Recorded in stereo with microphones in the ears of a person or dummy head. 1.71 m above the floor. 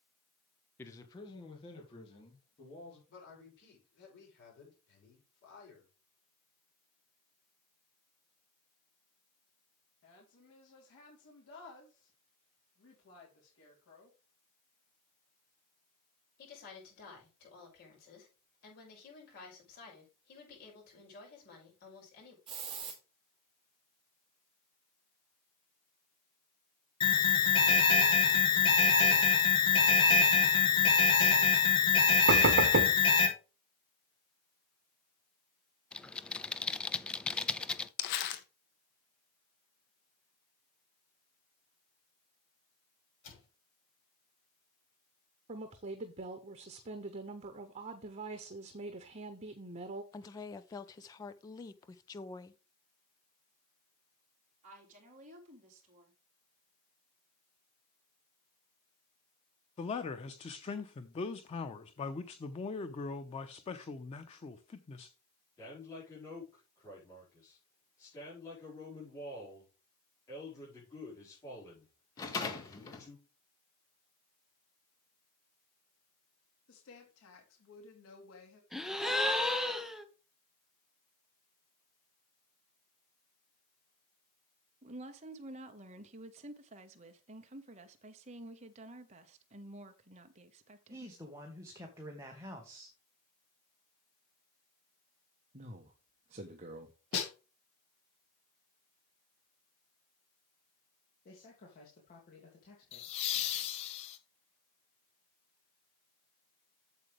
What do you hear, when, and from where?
0.8 s a man speaking: 15° left (ahead or behind), 0.9 m; by 3.0 s 35° left (ahead or behind), 4 m
3.1 s a man speaking: 65° left (ahead or behind), 6 m
10.0 s a woman speaking: 75° left (ahead or behind), 3.5 m
16.4 s a woman speaking: 55° left (ahead or behind), 6.5 m
22.5 s a hiss: 35° right (ahead or behind), 2.0 m
27.0 s an alarm: 30° left (ahead or behind), 3 m
32.3 s knocking: 65° right (ahead or behind), 1.3 m
35.9 s typing on a keyboard: 5° left (ahead or behind), 0.6 m
38.0 s crumpling: 55° left (ahead or behind), 1.0 m
43.2 s a cupboard door: 45° left (ahead or behind), 6.5 m
45.5 s a woman speaking: 35° right (ahead or behind), 0.7 m
50.1 s a woman speaking: 20° left (ahead or behind), 0.9 m
54.6 s a woman speaking: 45° right (ahead or behind), 3.5 m
59.8 s a man speaking: 25° left (ahead or behind), 0.8 m
65.6 s a man speaking: 20° left (ahead or behind), 5 m
72.2 s a rattle: 20° left (ahead or behind), 1.7 m
76.7 s a woman speaking: 80° left, 2.5 m
78.7 s a gasp: 5° right (ahead or behind), 1.0 m
84.8 s a woman speaking: 40° right (ahead or behind), 0.9 m
90.9 s a man speaking: 20° right (ahead or behind), 1.4 m
95.5 s a man speaking: 45° right (ahead or behind), 1.1 m
97.1 s a snare drum: 65° left (ahead or behind), 3 m
101.2 s a man speaking: 50° left (ahead or behind), 2.5 m
102.9 s laughter: 35° left (ahead or behind), 1.2 m